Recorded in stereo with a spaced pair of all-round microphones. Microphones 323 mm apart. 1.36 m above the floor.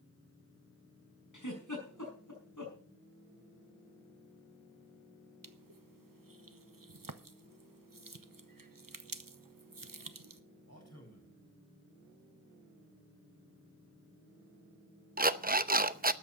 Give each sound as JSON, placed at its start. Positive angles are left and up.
{"t": 1.3, "sound": "a giggle", "side_deg": 65, "distance_m": 5.5}
{"t": 5.4, "sound": "crushing", "side_deg": -85, "distance_m": 0.9}
{"t": 10.7, "sound": "a man speaking", "side_deg": 55, "distance_m": 8.5}
{"t": 15.2, "sound": "an alarm clock", "side_deg": -30, "distance_m": 0.6}